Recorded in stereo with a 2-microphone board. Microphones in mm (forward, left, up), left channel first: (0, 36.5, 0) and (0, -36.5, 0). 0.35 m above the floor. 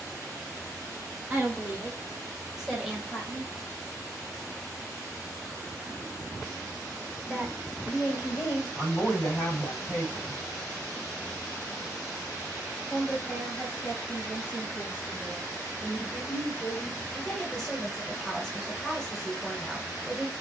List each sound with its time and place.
1.3 s a woman speaking: 25° right (ahead or behind), 1.0 m; by 3.5 s centre (ahead or behind), 1.5 m
7.3 s a woman speaking: 45° left (ahead or behind), 1.9 m
8.8 s a woman speaking: 50° left (ahead or behind), 2 m
12.9 s a woman speaking: 30° left (ahead or behind), 1.7 m
15.8 s a woman speaking: 35° left (ahead or behind), 1.4 m
17.1 s a woman speaking: 10° left (ahead or behind), 1.6 m